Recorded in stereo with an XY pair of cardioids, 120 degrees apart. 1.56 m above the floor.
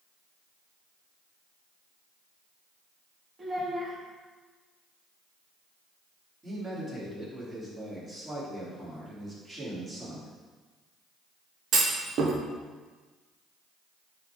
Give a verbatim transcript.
He meditated with his legs slightly apart and his chin sunk.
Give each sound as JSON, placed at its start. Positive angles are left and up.
{"t": 3.4, "sound": "a child speaking", "azimuth_deg": -20, "distance_m": 2.0}
{"t": 6.4, "sound": "a man speaking", "azimuth_deg": -20, "distance_m": 3.5}
{"t": 11.7, "sound": "a clunk", "azimuth_deg": -65, "distance_m": 1.4}